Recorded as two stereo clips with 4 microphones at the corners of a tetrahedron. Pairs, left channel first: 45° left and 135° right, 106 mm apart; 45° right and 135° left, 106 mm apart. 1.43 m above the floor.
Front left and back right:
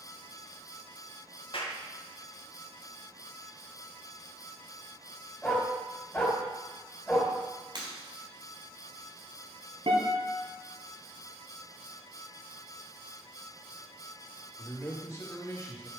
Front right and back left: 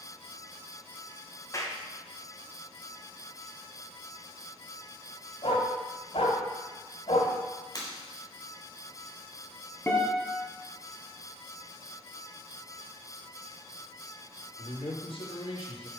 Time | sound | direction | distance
1.5 | a clap | 15° left | 1.3 m
5.4 | a dog barking | 40° right | 3 m
7.8 | breaking glass | 95° right | 3.5 m
9.9 | a guitar | 115° right | 3 m
14.6 | a man speaking | 15° right | 2 m